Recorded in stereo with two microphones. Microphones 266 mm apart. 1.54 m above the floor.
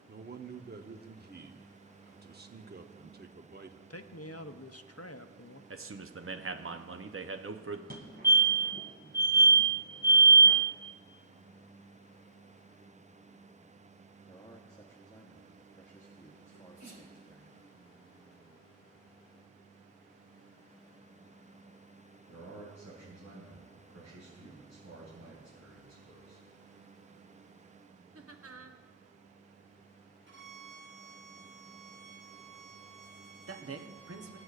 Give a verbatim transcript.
No one knew better than he to sneak up and take a bite. Take me out of this trap. As soon as the men had my money, they had no further... There are exceptions, I know. Precious few, as far as the things go. There are exceptions, I know. Precious few, as far as my experience goes. That day, Prince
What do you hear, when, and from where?
0.1 s a man speaking: 40° right (ahead or behind), 0.8 m
3.9 s a man speaking: 65° left (ahead or behind), 0.5 m
5.7 s a man speaking: 55° right (ahead or behind), 0.7 m
7.9 s a fire alarm: 35° right (ahead or behind), 1.8 m
14.3 s a man speaking: 10° left (ahead or behind), 1.0 m
16.5 s a sneeze: 80° right, 3 m
22.3 s a man speaking: 70° right (ahead or behind), 5 m
28.1 s laughter: 60° right (ahead or behind), 0.9 m
30.3 s a violin: 45° right (ahead or behind), 5.5 m
33.5 s a man speaking: 60° right (ahead or behind), 0.9 m